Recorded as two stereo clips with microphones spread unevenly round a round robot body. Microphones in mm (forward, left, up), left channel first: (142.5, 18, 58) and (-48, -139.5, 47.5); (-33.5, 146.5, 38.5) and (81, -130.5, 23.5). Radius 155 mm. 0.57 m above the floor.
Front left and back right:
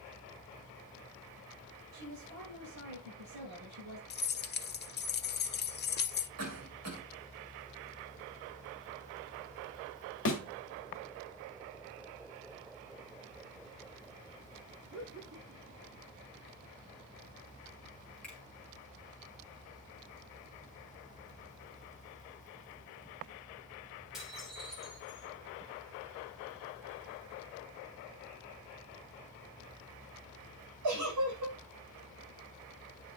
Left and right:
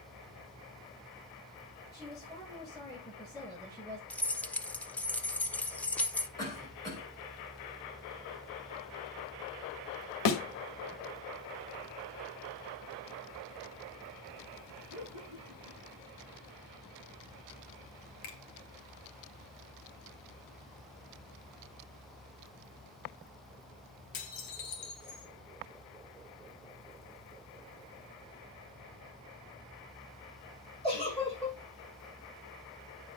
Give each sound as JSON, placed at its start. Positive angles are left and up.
{"t": 1.9, "sound": "a woman speaking", "azimuth_deg": -165, "distance_m": 7.0}
{"t": 4.1, "sound": "keys jangling", "azimuth_deg": 25, "distance_m": 0.7}
{"t": 6.4, "sound": "a cough", "azimuth_deg": -170, "distance_m": 4.0}
{"t": 10.2, "sound": "a thud", "azimuth_deg": 90, "distance_m": 1.1}
{"t": 14.9, "sound": "laughter", "azimuth_deg": 145, "distance_m": 4.5}
{"t": 18.2, "sound": "a finger snap", "azimuth_deg": 125, "distance_m": 2.0}
{"t": 24.1, "sound": "dishes clattering", "azimuth_deg": 130, "distance_m": 1.6}
{"t": 30.8, "sound": "a giggle", "azimuth_deg": -175, "distance_m": 5.5}